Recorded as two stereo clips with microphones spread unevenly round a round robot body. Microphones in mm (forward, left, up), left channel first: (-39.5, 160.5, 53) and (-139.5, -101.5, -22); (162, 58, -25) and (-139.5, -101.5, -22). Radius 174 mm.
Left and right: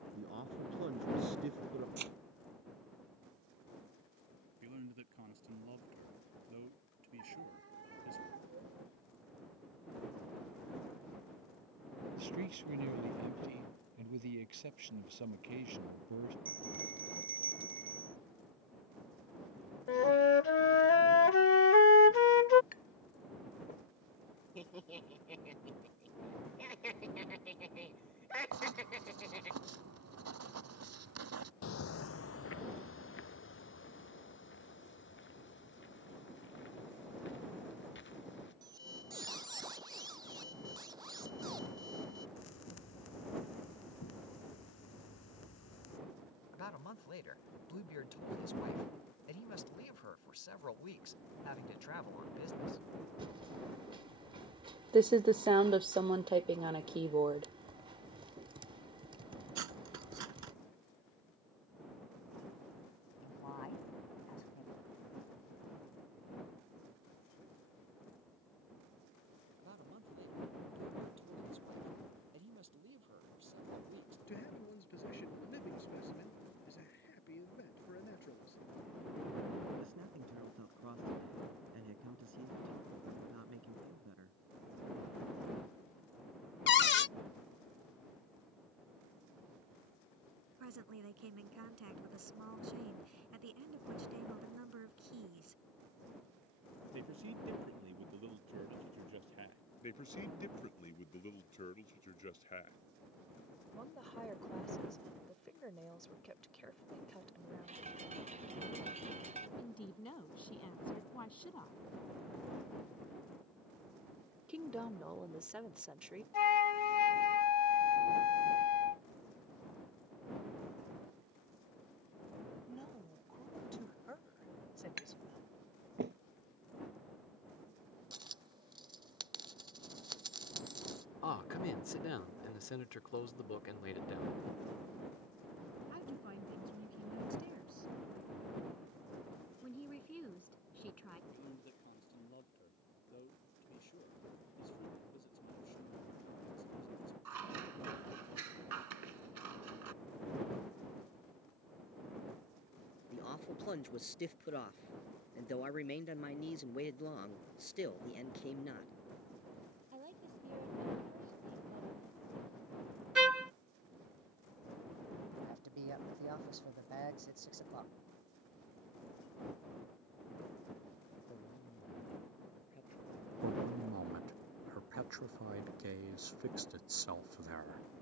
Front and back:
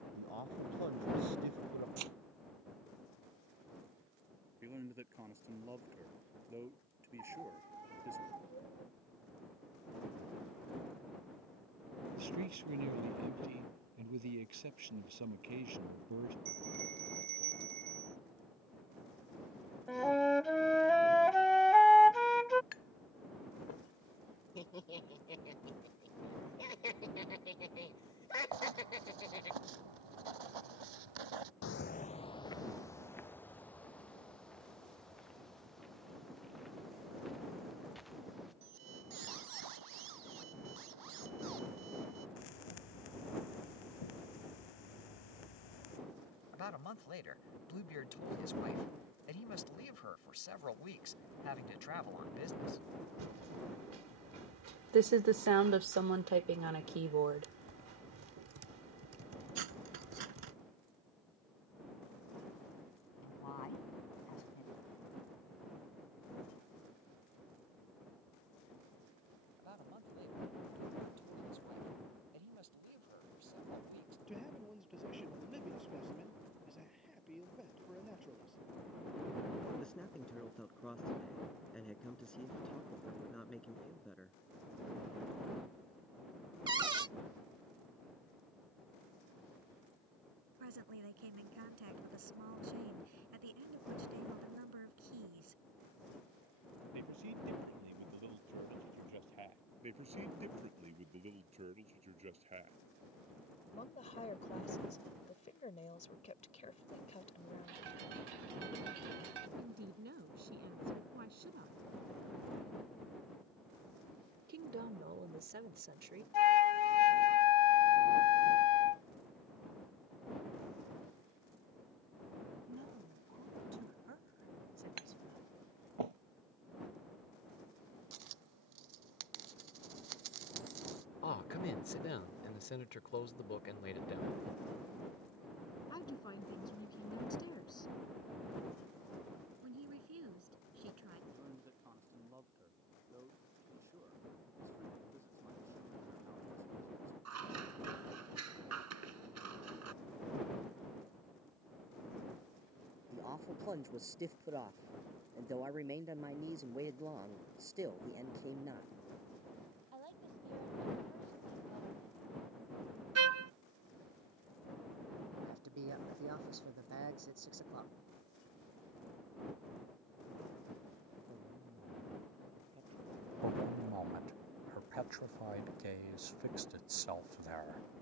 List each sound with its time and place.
0.1 s a man speaking: 155° right
2.0 s a thud: 130° right
4.6 s a man speaking: 70° right
7.2 s a scream: 150° right
12.2 s a man speaking: 110° right
16.4 s a bell: 165° left
19.9 s a flute: 115° left
22.7 s tapping: 5° right
24.6 s laughter: 40° right
28.5 s writing: 140° right
31.6 s footsteps: 70° left; by 38.5 s 120° left
38.6 s a squeak: 170° left
42.4 s a thud: 20° left
46.5 s a man speaking: 20° left
53.2 s typing on a keyboard: 145° right
59.5 s cutlery clinking: 125° right
63.2 s a woman speaking: 55° left
69.6 s a man speaking: 155° right
74.3 s a man speaking: 120° left
79.8 s a man speaking: 60° right
86.7 s a cupboard door: 130° left
90.6 s a woman speaking: 135° right
96.9 s a man speaking: 150° right
99.8 s a man speaking: 135° left
103.7 s a woman speaking: 35° right
107.6 s a bird: 175° right
109.6 s a woman speaking: 145° left
114.5 s a woman speaking: 155° right
116.3 s a flute: 55° left
122.7 s a woman speaking: 165° left
125.0 s tapping: 165° right
128.1 s a dropped coin: 170° left
131.2 s a man speaking: 45° left
135.9 s a woman speaking: 50° right
139.6 s a woman speaking: 155° left
141.3 s a man speaking: 125° left
147.2 s scissors: 110° right
153.1 s a man speaking: 125° left
159.9 s a woman speaking: 175° right
163.2 s a trumpet: 160° left
165.4 s a man speaking: 105° right
171.3 s a man speaking: 135° left
173.4 s a man speaking: 145° right